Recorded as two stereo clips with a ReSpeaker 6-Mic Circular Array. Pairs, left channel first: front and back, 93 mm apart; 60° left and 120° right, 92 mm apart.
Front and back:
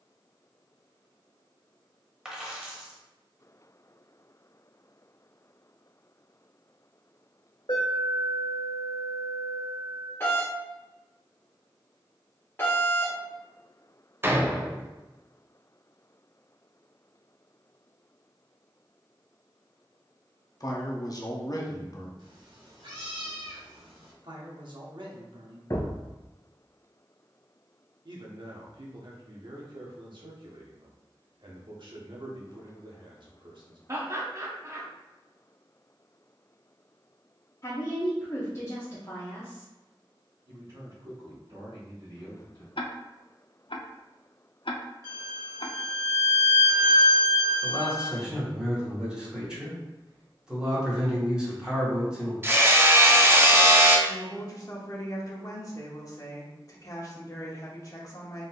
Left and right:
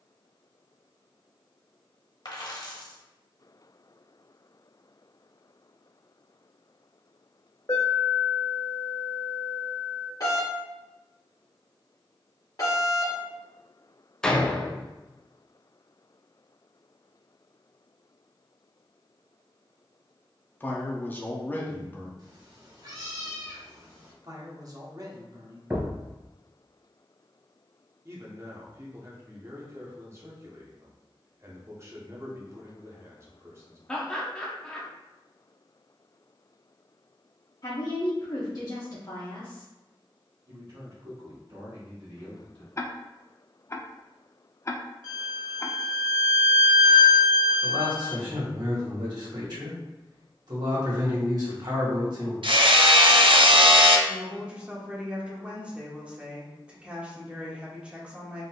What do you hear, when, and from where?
2.2 s a dropped coin: 100° left, 1.1 m
7.7 s an alarm: 10° left, 1.7 m
10.2 s a doorbell: 50° left, 1.9 m
14.2 s a door slam: 135° left, 0.6 m
20.6 s a man speaking: straight ahead, 0.9 m
22.2 s a cat meowing: 160° right, 1.3 m
24.2 s a man speaking: 160° right, 1.0 m
25.7 s a thud: 50° right, 1.1 m
28.1 s a man speaking: 175° right, 1.2 m
33.9 s laughter: 135° left, 1.1 m
37.6 s a woman speaking: 40° left, 1.0 m
40.5 s a man speaking: 150° right, 2.0 m
42.8 s ticking: 5° left, 0.5 m
45.0 s a violin: 145° right, 2 m
47.6 s a man speaking: 100° right, 2 m
52.4 s hammering: 120° right, 0.6 m
54.1 s a woman speaking: 45° right, 1.3 m